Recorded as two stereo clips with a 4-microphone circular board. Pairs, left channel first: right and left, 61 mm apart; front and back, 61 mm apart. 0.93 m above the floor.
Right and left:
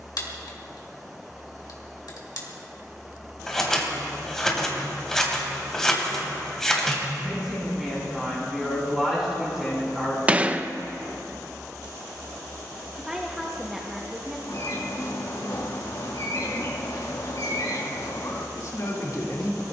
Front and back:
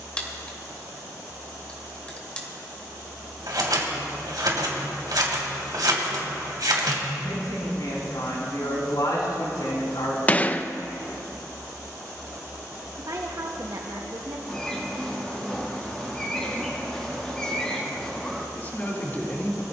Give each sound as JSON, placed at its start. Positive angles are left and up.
{"t": 0.2, "sound": "a crack", "azimuth_deg": -70, "distance_m": 2.5}
{"t": 3.5, "sound": "scissors", "azimuth_deg": -170, "distance_m": 2.5}
{"t": 7.2, "sound": "a woman speaking", "azimuth_deg": 10, "distance_m": 6.5}
{"t": 10.3, "sound": "a gunshot", "azimuth_deg": 40, "distance_m": 0.5}
{"t": 13.0, "sound": "a woman speaking", "azimuth_deg": 175, "distance_m": 1.1}
{"t": 14.5, "sound": "a bird", "azimuth_deg": -75, "distance_m": 2.0}
{"t": 18.6, "sound": "a man speaking", "azimuth_deg": -60, "distance_m": 2.5}